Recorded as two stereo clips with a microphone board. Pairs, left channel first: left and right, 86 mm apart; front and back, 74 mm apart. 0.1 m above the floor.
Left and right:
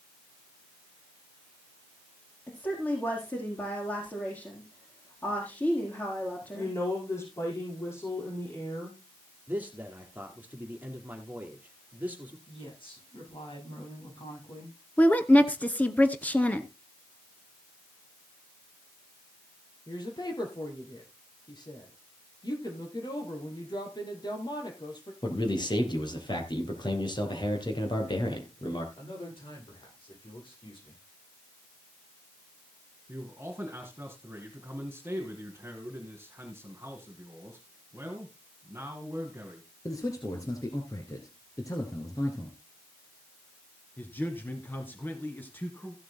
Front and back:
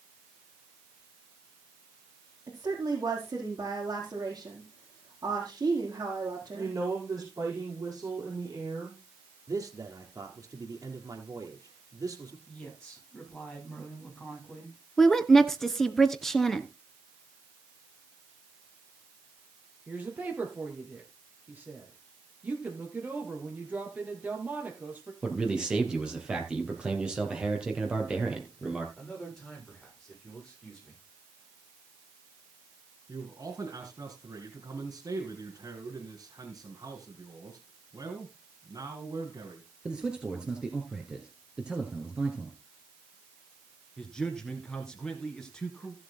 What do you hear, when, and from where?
2.5 s a woman speaking: 150° left, 4.5 m
6.5 s a woman speaking: 140° left, 5.5 m
9.5 s a man speaking: 160° right, 3 m
12.5 s a woman speaking: 80° left, 9.5 m
15.0 s a woman speaking: 75° left, 1.1 m
19.9 s a woman speaking: 115° left, 3.5 m
25.2 s a man speaking: 100° left, 3 m
29.0 s a man speaking: 85° left, 9.5 m
33.1 s a man speaking: 150° right, 3.5 m
39.9 s a man speaking: 105° left, 2.0 m
44.0 s a man speaking: 65° left, 1.8 m